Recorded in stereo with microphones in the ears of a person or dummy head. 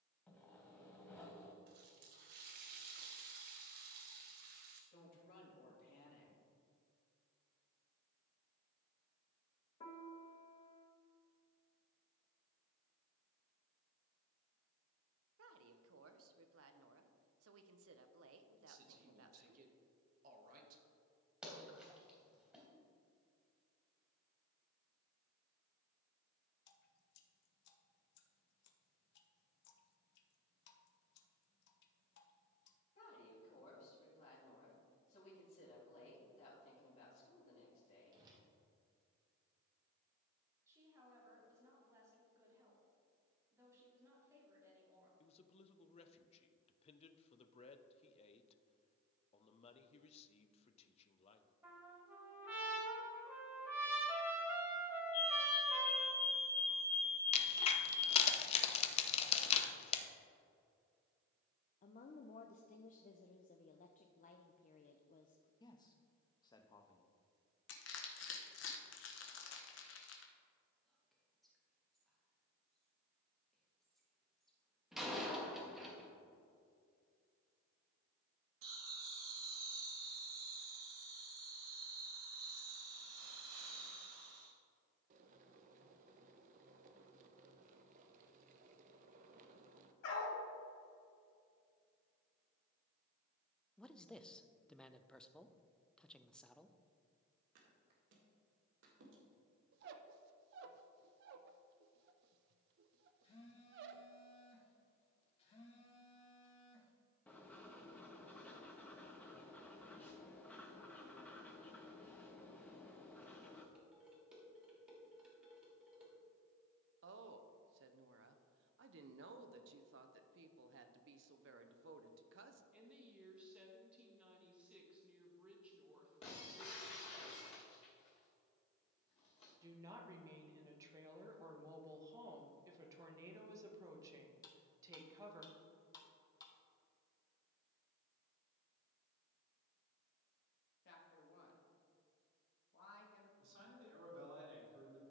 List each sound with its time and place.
0.3 s sawing: 15° left (ahead or behind), 1.8 m
1.7 s a running tap: 45° right (ahead or behind), 0.6 m
4.9 s a woman speaking: 55° left (ahead or behind), 3 m
9.8 s a piano: 35° left (ahead or behind), 1.0 m
15.4 s a woman speaking: 80° right, 0.9 m
18.6 s a man speaking: 50° right (ahead or behind), 1.3 m
21.4 s a splash: 10° right (ahead or behind), 3 m
26.7 s dripping: 65° left (ahead or behind), 1.1 m
33.0 s a woman speaking: 40° left (ahead or behind), 2.5 m
38.1 s a whoosh: 25° right (ahead or behind), 2.5 m
40.7 s a woman speaking: 20° right (ahead or behind), 3.5 m
45.2 s a man speaking: 35° left (ahead or behind), 0.6 m
51.6 s a trumpet: 15° right (ahead or behind), 2.5 m
55.1 s a fire alarm: 40° left (ahead or behind), 1.8 m
57.3 s a crack: 35° left (ahead or behind), 0.7 m
61.8 s a woman speaking: 40° left (ahead or behind), 0.6 m
65.6 s a man speaking: 25° left (ahead or behind), 0.9 m
67.7 s crushing: 70° left (ahead or behind), 1.1 m
70.8 s whispering: centre (ahead or behind), 1.9 m
74.9 s a door slam: 5° right (ahead or behind), 1.5 m
78.6 s laughter: 80° right, 1.0 m
85.1 s boiling: 45° right (ahead or behind), 0.7 m
90.0 s a dog barking: 75° left (ahead or behind), 3.5 m
93.8 s a man speaking: centre (ahead or behind), 0.5 m
97.5 s a thud: 65° right (ahead or behind), 1.8 m
99.7 s a squeak: 65° right (ahead or behind), 0.6 m
103.2 s a phone buzzing: 35° left (ahead or behind), 1.9 m
107.3 s writing: 10° left (ahead or behind), 0.8 m
113.8 s dishes clattering: 10° right (ahead or behind), 2.5 m
117.0 s a woman speaking: 60° right (ahead or behind), 0.6 m
122.7 s a woman speaking: 10° right (ahead or behind), 1.3 m
126.2 s breaking glass: 30° left (ahead or behind), 1.2 m
129.6 s a woman speaking: 20° right (ahead or behind), 1.3 m
134.4 s cutlery clinking: 20° left (ahead or behind), 1.2 m
140.8 s a man speaking: 65° left (ahead or behind), 2 m
143.4 s a man speaking: 85° right, 2.5 m